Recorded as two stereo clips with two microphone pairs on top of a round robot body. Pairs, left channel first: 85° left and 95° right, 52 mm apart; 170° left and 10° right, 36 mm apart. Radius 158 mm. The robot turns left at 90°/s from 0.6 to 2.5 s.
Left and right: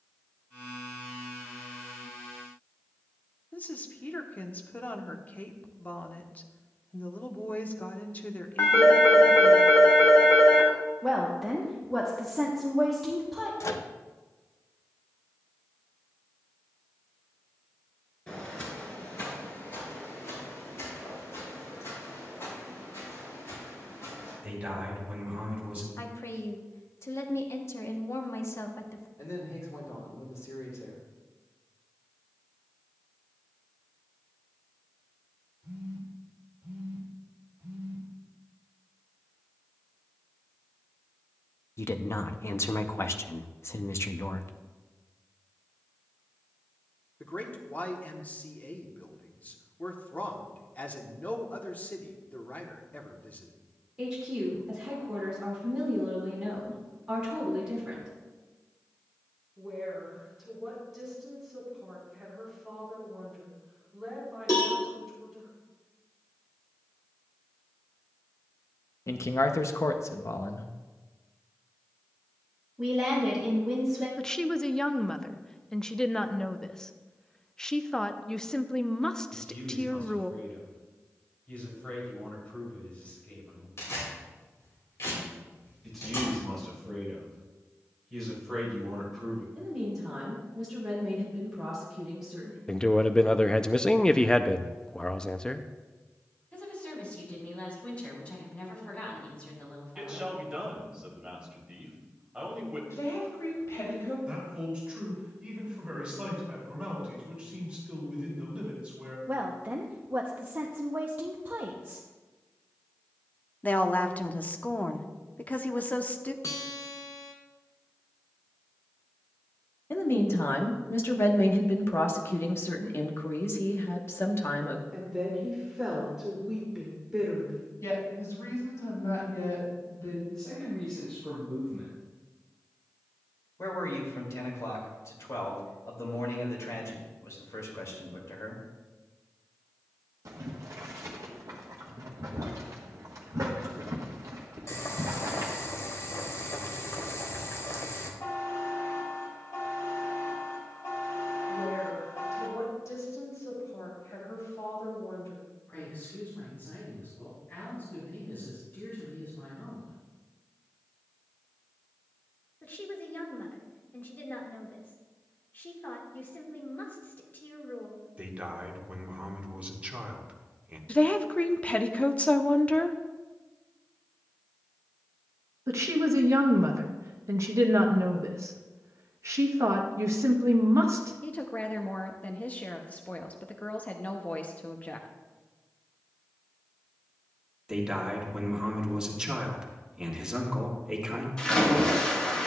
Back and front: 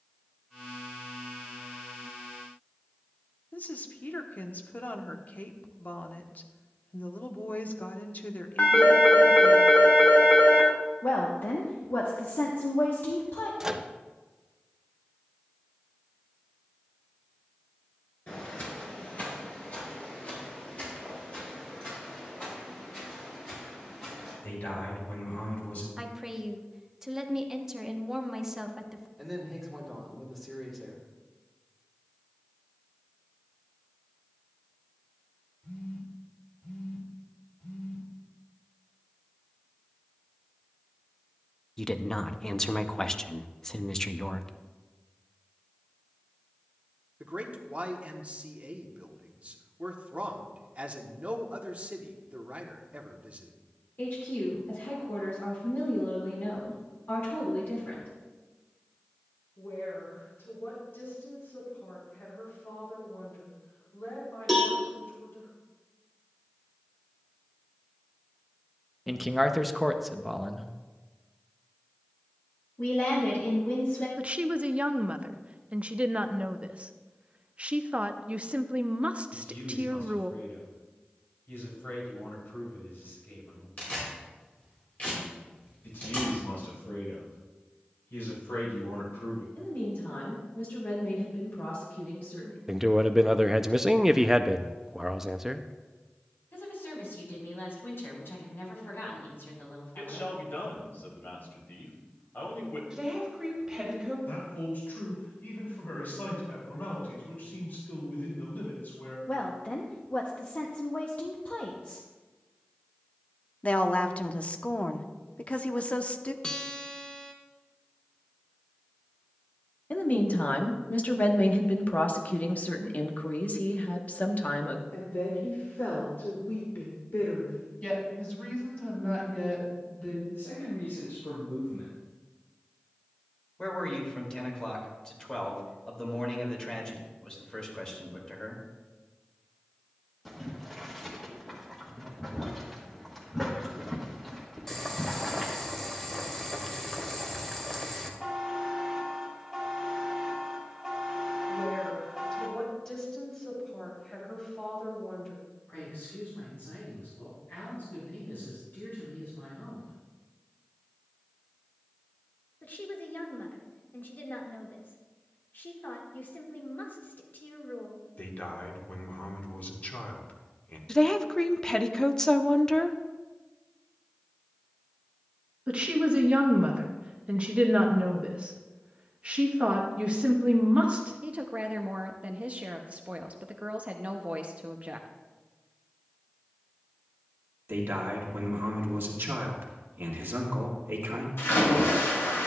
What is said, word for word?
Missus Peterkins put on her cape bonnet, and the little boys got into their Indian buggy. Well, then, what's the sense in wasting the pipe? They died when Muhammad was. I pray you to let me enter and warm myself at the. And then Higgs went on with the serious air. You did not answer my question, said Mister York. The great Y M C A buildings were thronged, as in no other city the writer ever visited. H Q, as headquarters are familiarly known, are totally different. Where, to what distance apart had her father wandered, led by hearts which were to her. In King Arthur's court, said Balin. We landed in windswept. But she was a young mother, and she did not know this. She thought you simply must stick to your rule. Afraid of. He is afraid you won't approve of his escape. It's you he's most afraid of. He is afraid you won't approve. In the meantime, Mister Redmayne had been prosecuting certain. I think there would have been other heads missing if he had been. Quarles answered. Because of a service you did me last winter, which I have never forgotten, answered the little fellow. It shall be done, said the master thief. I only whipped. They have cream petticoat. That holds true, even for very slight abnormalities, which seem still within the limits where. Well, then, what's the sense in wasting the pipes? They all laughed him to scorn, because he was so stupid. In the meantime, Mister Redmayne had been prosecuting certain inquiries he had some time ago. And then he fell to weeping bitterly. Yet his reasons have not yet been. The second reason is for movement. Where were you from ten o'clock to twelve of the morning of the tragedy, was the first question put to her. Where, to what distance apart had her father wandered? Pray excuse my anxiety, Miss Lowe. Alan's good name is as dear to me as my own. But she was a young mother, and she did not know this. She thought you simply must stick to your rule. They died when Muhammad was a child. And do they have green petticoats, I wonder? But she was a young mother, and she did not know this. She thought you simply must. He took rather more than his share of the spoils, but the girls had no voice to object. They died when Muhammad was a child, and his uncle, a kind.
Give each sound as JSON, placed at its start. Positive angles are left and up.
{"t": 3.5, "sound": "a woman speaking", "azimuth_deg": 135, "distance_m": 1.1}
{"t": 8.6, "sound": "a phone ringing", "azimuth_deg": 120, "distance_m": 1.5}
{"t": 11.0, "sound": "a woman speaking", "azimuth_deg": 180, "distance_m": 1.0}
{"t": 13.6, "sound": "a microwave", "azimuth_deg": 65, "distance_m": 0.6}
{"t": 18.3, "sound": "footsteps", "azimuth_deg": 150, "distance_m": 1.1}
{"t": 24.4, "sound": "a man speaking", "azimuth_deg": -155, "distance_m": 4.0}
{"t": 26.0, "sound": "a woman speaking", "azimuth_deg": 60, "distance_m": 1.1}
{"t": 29.2, "sound": "a man speaking", "azimuth_deg": 80, "distance_m": 2.5}
{"t": 35.6, "sound": "a phone buzzing", "azimuth_deg": -145, "distance_m": 2.5}
{"t": 41.8, "sound": "a woman speaking", "azimuth_deg": 90, "distance_m": 0.7}
{"t": 47.2, "sound": "a man speaking", "azimuth_deg": 30, "distance_m": 1.2}
{"t": 54.0, "sound": "a woman speaking", "azimuth_deg": -165, "distance_m": 2.5}
{"t": 59.6, "sound": "a woman speaking", "azimuth_deg": 180, "distance_m": 4.0}
{"t": 64.5, "sound": "a cowbell", "azimuth_deg": 85, "distance_m": 0.8}
{"t": 69.1, "sound": "a man speaking", "azimuth_deg": 75, "distance_m": 0.7}
{"t": 72.8, "sound": "a woman speaking", "azimuth_deg": -175, "distance_m": 1.9}
{"t": 74.2, "sound": "a woman speaking", "azimuth_deg": 10, "distance_m": 0.7}
{"t": 79.3, "sound": "a man speaking", "azimuth_deg": 150, "distance_m": 3.0}
{"t": 83.8, "sound": "tearing paper", "azimuth_deg": 115, "distance_m": 4.5}
{"t": 85.8, "sound": "a man speaking", "azimuth_deg": 175, "distance_m": 4.0}
{"t": 89.5, "sound": "a woman speaking", "azimuth_deg": -175, "distance_m": 3.0}
{"t": 92.7, "sound": "a man speaking", "azimuth_deg": 30, "distance_m": 0.6}
{"t": 96.5, "sound": "a woman speaking", "azimuth_deg": 155, "distance_m": 4.0}
{"t": 100.0, "sound": "a man speaking", "azimuth_deg": -165, "distance_m": 2.5}
{"t": 102.9, "sound": "a woman speaking", "azimuth_deg": 70, "distance_m": 3.0}
{"t": 104.3, "sound": "a man speaking", "azimuth_deg": -160, "distance_m": 3.0}
{"t": 109.3, "sound": "a woman speaking", "azimuth_deg": -140, "distance_m": 0.8}
{"t": 113.6, "sound": "a woman speaking", "azimuth_deg": 125, "distance_m": 0.9}
{"t": 116.4, "sound": "a guitar", "azimuth_deg": 100, "distance_m": 0.8}
{"t": 119.9, "sound": "a woman speaking", "azimuth_deg": 125, "distance_m": 1.2}
{"t": 124.9, "sound": "a woman speaking", "azimuth_deg": -170, "distance_m": 1.8}
{"t": 127.8, "sound": "a woman speaking", "azimuth_deg": 110, "distance_m": 4.5}
{"t": 130.3, "sound": "a man speaking", "azimuth_deg": 165, "distance_m": 4.0}
{"t": 133.6, "sound": "a man speaking", "azimuth_deg": 100, "distance_m": 2.5}
{"t": 140.2, "sound": "boiling", "azimuth_deg": -110, "distance_m": 1.1}
{"t": 144.7, "sound": "boiling", "azimuth_deg": 90, "distance_m": 1.6}
{"t": 148.2, "sound": "a buzzer", "azimuth_deg": 80, "distance_m": 2.0}
{"t": 151.5, "sound": "a woman speaking", "azimuth_deg": 90, "distance_m": 3.0}
{"t": 155.7, "sound": "a man speaking", "azimuth_deg": 140, "distance_m": 3.5}
{"t": 162.6, "sound": "a woman speaking", "azimuth_deg": 135, "distance_m": 1.8}
{"t": 168.2, "sound": "a man speaking", "azimuth_deg": -155, "distance_m": 1.3}
{"t": 170.9, "sound": "a woman speaking", "azimuth_deg": 100, "distance_m": 0.8}
{"t": 175.7, "sound": "a woman speaking", "azimuth_deg": -70, "distance_m": 1.0}
{"t": 181.2, "sound": "a woman speaking", "azimuth_deg": 30, "distance_m": 0.7}
{"t": 187.7, "sound": "a man speaking", "azimuth_deg": -20, "distance_m": 1.7}
{"t": 191.4, "sound": "a splash", "azimuth_deg": 160, "distance_m": 1.2}